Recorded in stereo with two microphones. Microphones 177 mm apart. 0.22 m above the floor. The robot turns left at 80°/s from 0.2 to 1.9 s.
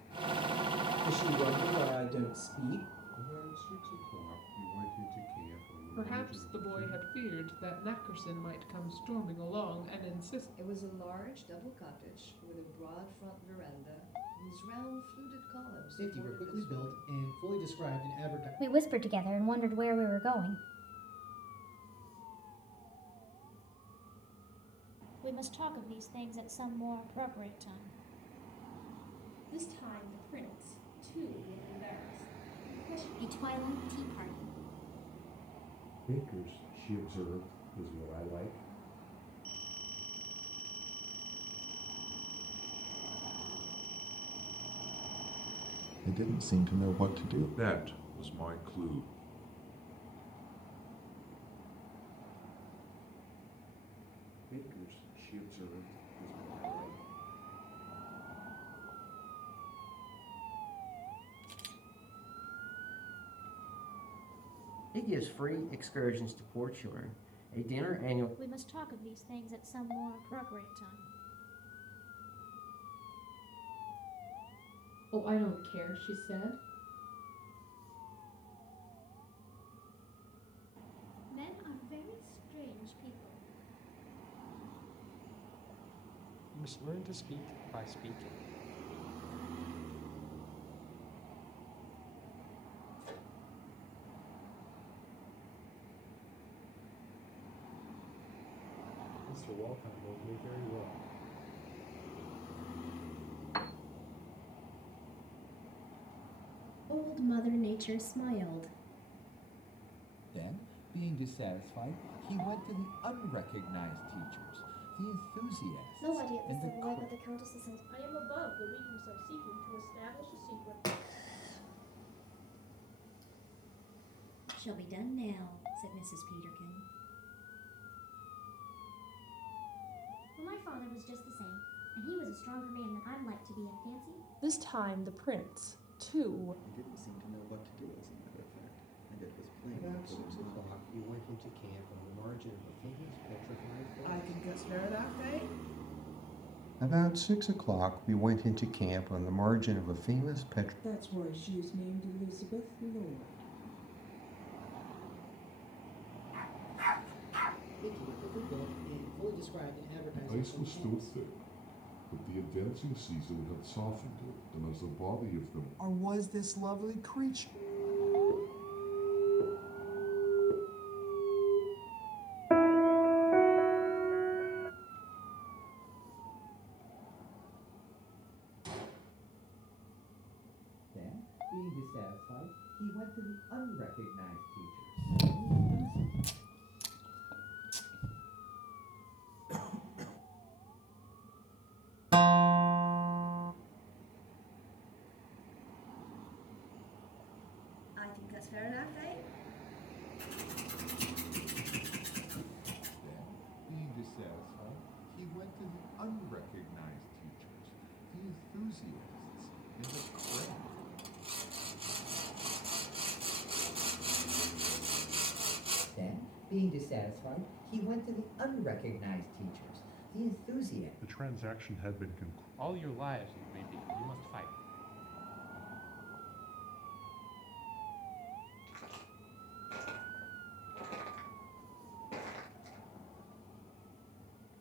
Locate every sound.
1.0 s a woman speaking: 135° right, 8 m; by 2.9 s 155° left, 8 m
3.2 s a man speaking: 10° left (ahead or behind), 7.5 m
6.0 s a woman speaking: 30° left (ahead or behind), 3 m
10.6 s a woman speaking: 5° left (ahead or behind), 5.5 m
16.0 s a man speaking: 15° left (ahead or behind), 5.5 m
18.6 s a woman speaking: 25° right (ahead or behind), 1.0 m
25.2 s a woman speaking: 35° right (ahead or behind), 1.3 m
29.5 s a woman speaking: 45° right (ahead or behind), 4.5 m
33.2 s a woman speaking: 30° left (ahead or behind), 3 m
36.1 s a man speaking: 10° left (ahead or behind), 5 m
39.5 s a phone ringing: 55° right (ahead or behind), 3.5 m
46.0 s a man speaking: 30° right (ahead or behind), 1.2 m
47.6 s a man speaking: centre (ahead or behind), 2.5 m
54.5 s a man speaking: 15° right (ahead or behind), 4.5 m
61.4 s a camera shutter: 50° right (ahead or behind), 1.3 m
64.9 s a man speaking: 10° left (ahead or behind), 2 m
68.4 s a woman speaking: centre (ahead or behind), 1.4 m
75.1 s a woman speaking: 40° left (ahead or behind), 6.5 m
81.3 s a woman speaking: 30° left (ahead or behind), 3.5 m
86.5 s a man speaking: centre (ahead or behind), 1.3 m
93.0 s a microwave: 50° left (ahead or behind), 10 m
99.3 s a man speaking: 45° left (ahead or behind), 9.5 m
103.5 s a piano: 20° left (ahead or behind), 1.1 m
106.9 s a woman speaking: 55° left (ahead or behind), 2.5 m
110.3 s a man speaking: 30° left (ahead or behind), 1.3 m
116.0 s a woman speaking: 5° left (ahead or behind), 5 m
117.9 s a woman speaking: 25° left (ahead or behind), 10 m
120.8 s a crack: 20° left (ahead or behind), 3.5 m
124.5 s a woman speaking: 45° left (ahead or behind), 3.5 m
130.4 s a woman speaking: 15° left (ahead or behind), 2.0 m
134.4 s a woman speaking: 20° right (ahead or behind), 1.0 m
136.6 s a man speaking: 50° left (ahead or behind), 3 m
139.7 s a man speaking: 40° left (ahead or behind), 7.5 m
144.0 s a woman speaking: 50° left (ahead or behind), 2 m
146.8 s a man speaking: 20° right (ahead or behind), 1.3 m
150.8 s a woman speaking: 10° left (ahead or behind), 6 m
156.3 s a dog barking: 45° left (ahead or behind), 8 m
157.8 s a man speaking: 25° left (ahead or behind), 5 m
160.1 s a man speaking: 30° left (ahead or behind), 2 m
165.8 s a woman speaking: 25° right (ahead or behind), 1.3 m
167.6 s an alarm: 10° left (ahead or behind), 3 m
172.5 s a piano: 5° left (ahead or behind), 0.8 m
178.7 s a gunshot: 25° right (ahead or behind), 2 m
180.9 s a man speaking: 20° left (ahead or behind), 5.5 m
185.0 s chewing: 35° left (ahead or behind), 1.7 m
189.5 s a cough: 35° right (ahead or behind), 1.8 m
192.1 s a guitar: 30° right (ahead or behind), 0.9 m
198.0 s a woman speaking: 65° left (ahead or behind), 3 m
200.2 s scissors: 30° left (ahead or behind), 9.5 m
203.0 s a man speaking: 25° left (ahead or behind), 2.5 m
209.8 s sawing: 30° right (ahead or behind), 1.6 m
216.0 s a man speaking: 55° left (ahead or behind), 6 m
221.0 s a man speaking: 5° right (ahead or behind), 1.5 m
222.6 s a man speaking: 5° right (ahead or behind), 1.1 m
228.7 s a crack: 35° left (ahead or behind), 7.5 m